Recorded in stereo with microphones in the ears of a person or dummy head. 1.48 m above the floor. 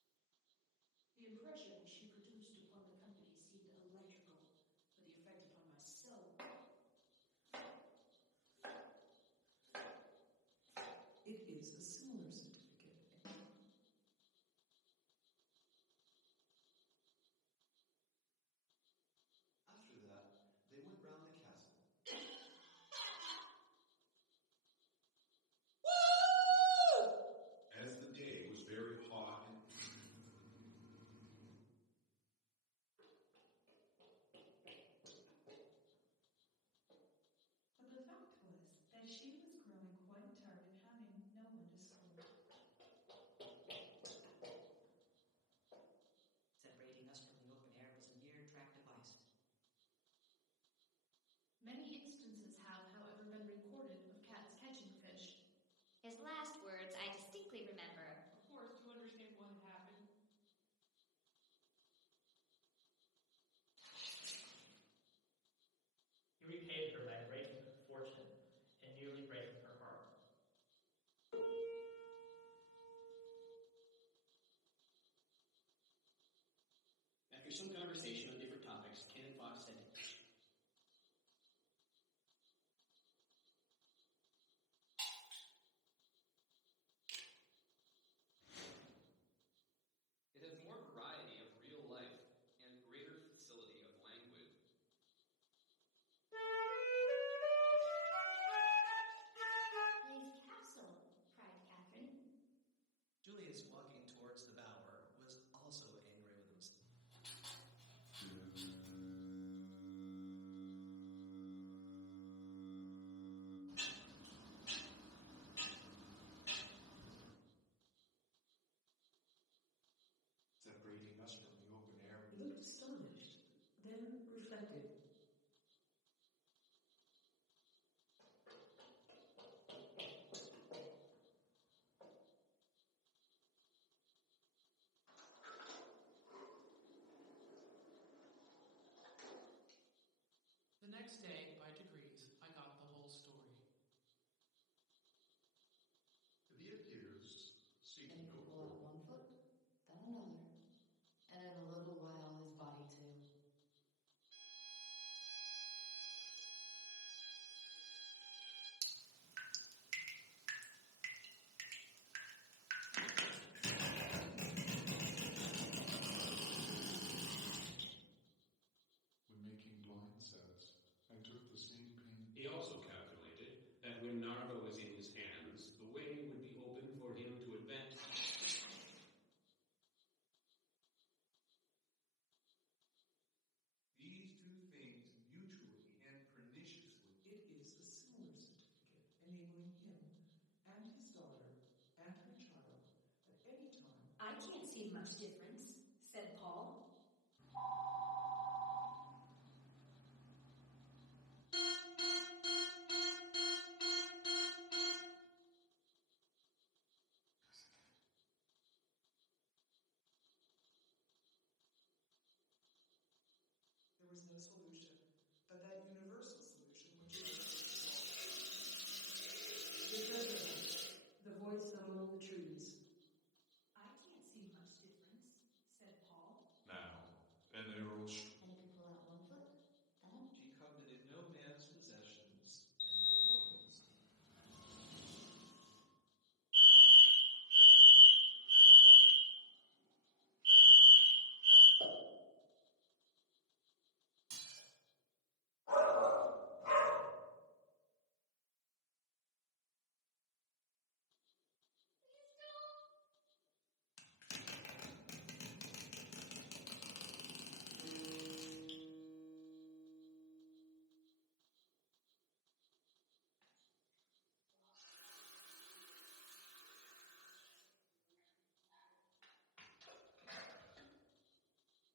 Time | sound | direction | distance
1.1 | a woman speaking | 15° right (ahead or behind) | 1.7 m
6.4 | chopping | 5° right (ahead or behind) | 0.7 m
11.2 | a woman speaking | 50° right (ahead or behind) | 0.8 m
13.2 | a snare drum | 20° left (ahead or behind) | 0.5 m
19.7 | a man speaking | 30° left (ahead or behind) | 1.5 m
22.1 | laughter | 45° right (ahead or behind) | 1.5 m
25.8 | a shout | 50° right (ahead or behind) | 0.5 m
27.7 | a man speaking | 50° left (ahead or behind) | 1.9 m
29.6 | a splash | 10° right (ahead or behind) | 1.3 m
33.0 | running footsteps | 35° right (ahead or behind) | 1.9 m
37.8 | a woman speaking | 50° left (ahead or behind) | 1.7 m
41.9 | running footsteps | 5° left (ahead or behind) | 1.5 m
46.6 | a man speaking | 65° right (ahead or behind) | 0.9 m
51.6 | a woman speaking | 15° left (ahead or behind) | 1.8 m
56.0 | a woman speaking | centre (ahead or behind) | 0.6 m
58.3 | a woman speaking | 35° left (ahead or behind) | 0.9 m
63.8 | a sneeze | 30° left (ahead or behind) | 0.9 m
66.4 | a man speaking | 65° left (ahead or behind) | 1.8 m
71.3 | a piano | 55° left (ahead or behind) | 0.6 m
77.3 | a man speaking | 35° left (ahead or behind) | 1.2 m
79.9 | a splash | 45° left (ahead or behind) | 1.2 m
85.0 | breaking glass | centre (ahead or behind) | 0.9 m
87.1 | a camera shutter | 60° right (ahead or behind) | 0.5 m
88.4 | a whoosh | 55° left (ahead or behind) | 0.5 m
90.3 | a man speaking | 10° left (ahead or behind) | 0.9 m
96.3 | a flute | 15° left (ahead or behind) | 0.5 m
100.0 | a woman speaking | 30° left (ahead or behind) | 1.7 m
103.2 | a man speaking | 60° right (ahead or behind) | 0.7 m
106.8 | writing | 30° left (ahead or behind) | 1.8 m
108.2 | singing | 65° left (ahead or behind) | 0.7 m
113.7 | ticking | 15° left (ahead or behind) | 0.8 m
120.6 | a man speaking | 75° left (ahead or behind) | 1.7 m
122.3 | a woman speaking | 40° left (ahead or behind) | 1.0 m
128.2 | running footsteps | 40° left (ahead or behind) | 1.8 m
135.1 | a sliding door | 65° left (ahead or behind) | 1.3 m
140.8 | a woman speaking | 65° right (ahead or behind) | 0.7 m
146.5 | a man speaking | 80° left | 1.8 m
148.1 | a woman speaking | 60° left (ahead or behind) | 1.0 m
154.3 | a violin | 30° right (ahead or behind) | 0.6 m
158.8 | dripping | 55° right (ahead or behind) | 0.6 m
163.3 | a zipper | 20° left (ahead or behind) | 1.8 m
169.3 | a man speaking | 35° left (ahead or behind) | 0.7 m
172.3 | a man speaking | 30° left (ahead or behind) | 1.4 m
177.9 | a sneeze | 25° left (ahead or behind) | 1.8 m
183.9 | a man speaking | 5° right (ahead or behind) | 1.7 m
187.2 | a woman speaking | 80° left | 1.4 m
194.2 | a woman speaking | 55° left (ahead or behind) | 1.7 m
197.4 | a phone ringing | 20° left (ahead or behind) | 1.8 m
201.5 | an alarm | 20° left (ahead or behind) | 0.7 m
207.4 | whispering | centre (ahead or behind) | 0.9 m
214.0 | a woman speaking | 75° left (ahead or behind) | 1.1 m
217.0 | a running tap | 40° left (ahead or behind) | 1.3 m
219.9 | a woman speaking | 70° left (ahead or behind) | 1.6 m
223.8 | a woman speaking | 50° right (ahead or behind) | 1.6 m
226.7 | a man speaking | centre (ahead or behind) | 0.9 m
228.4 | a woman speaking | 60° left (ahead or behind) | 1.0 m
230.3 | a man speaking | 30° left (ahead or behind) | 0.5 m
232.8 | a sliding door | 30° left (ahead or behind) | 0.9 m
236.5 | a fire alarm | 20° right (ahead or behind) | 0.8 m
241.8 | a pop | 5° right (ahead or behind) | 1.2 m
244.3 | dishes clattering | 50° right (ahead or behind) | 1.7 m
245.7 | a shout | 75° left (ahead or behind) | 1.4 m
252.0 | crying | 25° right (ahead or behind) | 1.5 m
254.0 | a zipper | 75° left (ahead or behind) | 0.6 m
257.8 | a guitar | 5° right (ahead or behind) | 1.2 m
263.4 | a running tap | 10° right (ahead or behind) | 0.7 m
269.6 | a sneeze | 5° left (ahead or behind) | 1.9 m